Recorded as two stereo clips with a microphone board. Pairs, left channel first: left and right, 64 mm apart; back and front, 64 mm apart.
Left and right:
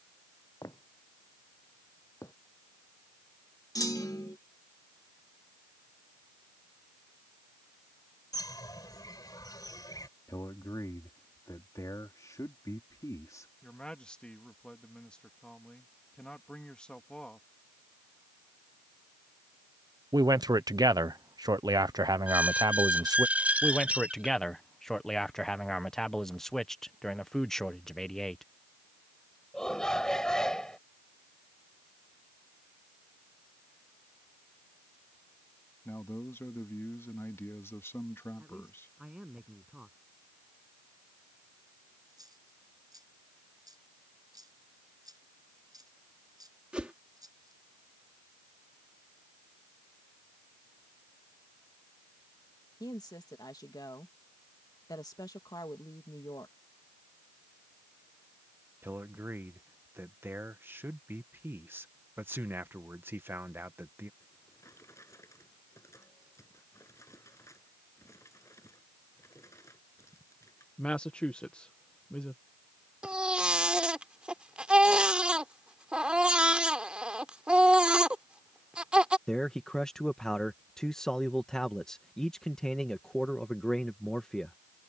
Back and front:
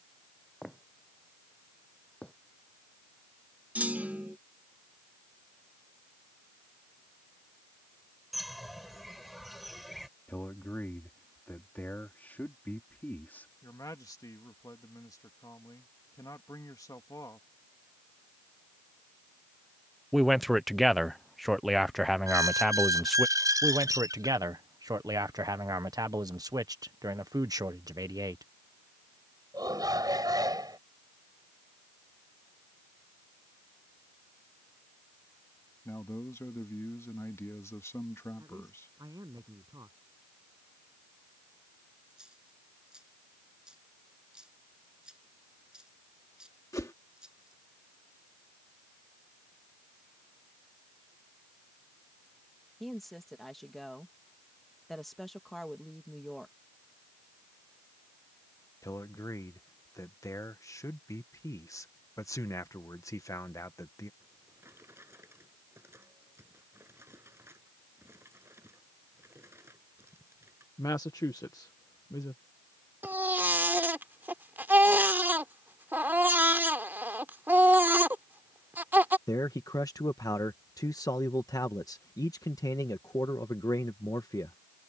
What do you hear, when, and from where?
0.6 s footsteps: 95° left; by 2.3 s 115° left
3.8 s a clunk: 65° left
8.3 s a bird: 90° left
10.3 s a man speaking: 120° left
13.6 s a man speaking: 165° left
20.1 s a man speaking: 90° right
22.3 s a squeak: 20° right
23.6 s a man speaking: 5° left
29.5 s a shout: 10° left
35.9 s a man speaking: 140° left
38.4 s a man speaking: 10° right
42.1 s a dropped coin: 75° right
46.7 s a whoosh: 160° right
52.8 s a woman speaking: 95° left
58.8 s a man speaking: 145° right
64.2 s a drawer: 50° left
70.8 s a woman speaking: 165° left
73.0 s a baby crying: 30° right
79.3 s a man speaking: 170° left